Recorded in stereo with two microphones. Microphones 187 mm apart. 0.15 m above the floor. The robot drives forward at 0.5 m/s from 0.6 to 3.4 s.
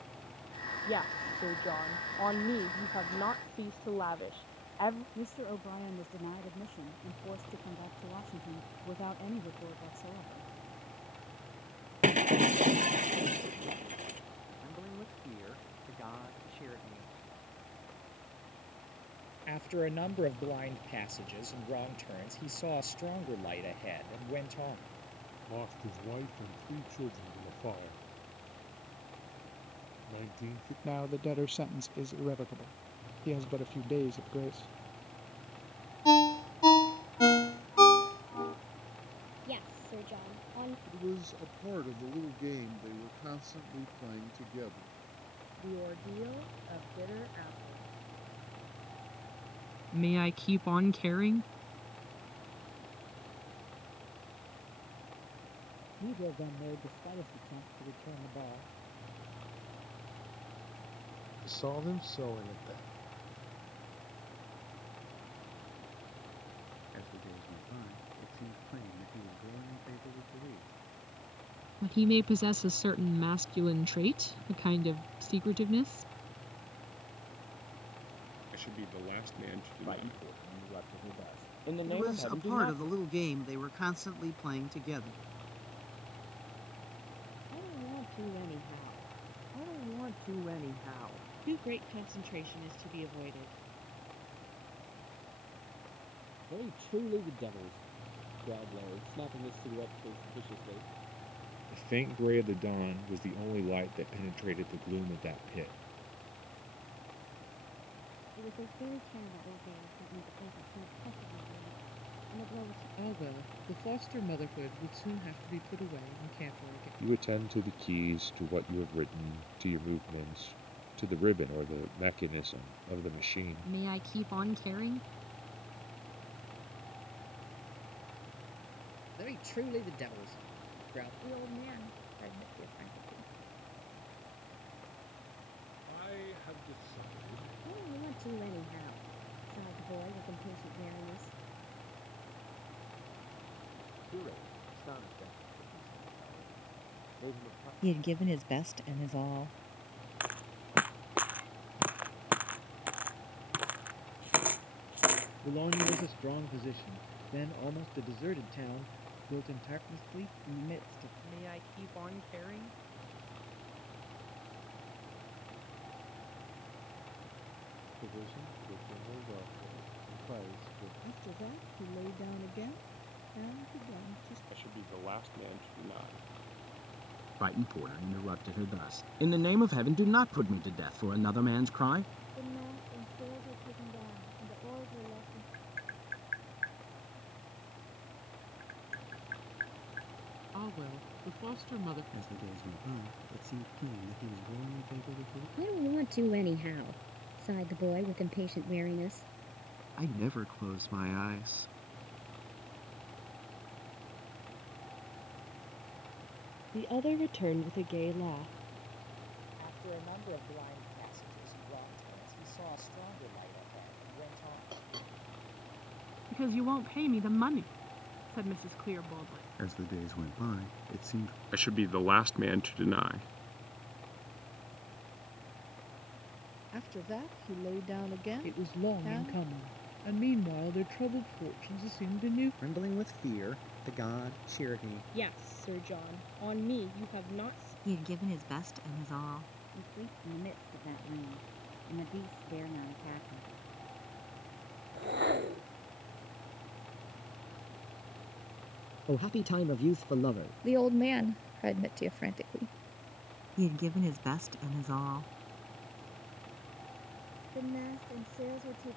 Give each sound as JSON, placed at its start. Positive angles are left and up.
{"t": 0.9, "sound": "a woman speaking", "side_deg": 20}
{"t": 5.2, "sound": "a woman speaking", "side_deg": 30}
{"t": 12.0, "sound": "breaking glass", "side_deg": -45}
{"t": 14.6, "sound": "a man speaking", "side_deg": -5}
{"t": 19.5, "sound": "a man speaking", "side_deg": 55}
{"t": 25.5, "sound": "a man speaking", "side_deg": 40}
{"t": 30.8, "sound": "a man speaking", "side_deg": 0}
{"t": 36.0, "sound": "a ringtone", "side_deg": 20}
{"t": 39.5, "sound": "a woman speaking", "side_deg": -45}
{"t": 40.9, "sound": "a man speaking", "side_deg": -20}
{"t": 45.6, "sound": "a woman speaking", "side_deg": -65}
{"t": 49.9, "sound": "a woman speaking", "side_deg": 0}
{"t": 56.0, "sound": "a man speaking", "side_deg": 55}
{"t": 61.4, "sound": "a man speaking", "side_deg": 20}
{"t": 66.9, "sound": "a man speaking", "side_deg": 80}
{"t": 71.8, "sound": "a woman speaking", "side_deg": -30}
{"t": 78.5, "sound": "a man speaking", "side_deg": -50}
{"t": 79.9, "sound": "a man speaking", "side_deg": 30}
{"t": 81.9, "sound": "a man speaking", "side_deg": 0}
{"t": 87.5, "sound": "a woman speaking", "side_deg": 35}
{"t": 89.5, "sound": "a woman speaking", "side_deg": -10}
{"t": 91.5, "sound": "a woman speaking", "side_deg": -45}
{"t": 96.5, "sound": "a man speaking", "side_deg": -30}
{"t": 101.7, "sound": "a man speaking", "side_deg": -50}
{"t": 108.4, "sound": "a woman speaking", "side_deg": 40}
{"t": 113.0, "sound": "a woman speaking", "side_deg": 60}
{"t": 117.0, "sound": "a man speaking", "side_deg": -30}
{"t": 123.6, "sound": "a woman speaking", "side_deg": -20}
{"t": 129.2, "sound": "a man speaking", "side_deg": 55}
{"t": 131.2, "sound": "a woman speaking", "side_deg": 65}
{"t": 135.9, "sound": "a man speaking", "side_deg": 85}
{"t": 137.7, "sound": "a woman speaking", "side_deg": 50}
{"t": 144.1, "sound": "a man speaking", "side_deg": 20}
{"t": 147.8, "sound": "a woman speaking", "side_deg": 40}
{"t": 150.2, "sound": "a dropped coin", "side_deg": -10}
{"t": 155.4, "sound": "a man speaking", "side_deg": 50}
{"t": 159.9, "sound": "a woman speaking", "side_deg": 50}
{"t": 161.2, "sound": "a woman speaking", "side_deg": 0}
{"t": 168.0, "sound": "a man speaking", "side_deg": -30}
{"t": 171.0, "sound": "a woman speaking", "side_deg": 65}
{"t": 174.5, "sound": "a man speaking", "side_deg": -30}
{"t": 177.4, "sound": "a man speaking", "side_deg": -25}
{"t": 182.4, "sound": "a woman speaking", "side_deg": 0}
{"t": 185.5, "sound": "tapping", "side_deg": 55}
{"t": 190.5, "sound": "a woman speaking", "side_deg": -30}
{"t": 192.1, "sound": "a man speaking", "side_deg": -35}
{"t": 195.6, "sound": "a woman speaking", "side_deg": -55}
{"t": 200.0, "sound": "a man speaking", "side_deg": -10}
{"t": 206.7, "sound": "a woman speaking", "side_deg": 35}
{"t": 209.6, "sound": "a man speaking", "side_deg": 45}
{"t": 214.7, "sound": "a clink", "side_deg": -25}
{"t": 216.3, "sound": "a woman speaking", "side_deg": -10}
{"t": 219.6, "sound": "a man speaking", "side_deg": 15}
{"t": 221.5, "sound": "a man speaking", "side_deg": -5}
{"t": 226.7, "sound": "a woman speaking", "side_deg": 0}
{"t": 228.4, "sound": "a woman speaking", "side_deg": 60}
{"t": 232.6, "sound": "a man speaking", "side_deg": 15}
{"t": 235.1, "sound": "a woman speaking", "side_deg": 35}
{"t": 237.8, "sound": "a woman speaking", "side_deg": 0}
{"t": 239.8, "sound": "a woman speaking", "side_deg": 50}
{"t": 244.9, "sound": "a whoosh", "side_deg": -70}
{"t": 249.1, "sound": "a man speaking", "side_deg": 35}
{"t": 250.6, "sound": "a woman speaking", "side_deg": 0}
{"t": 253.6, "sound": "a woman speaking", "side_deg": -15}
{"t": 257.6, "sound": "a woman speaking", "side_deg": -50}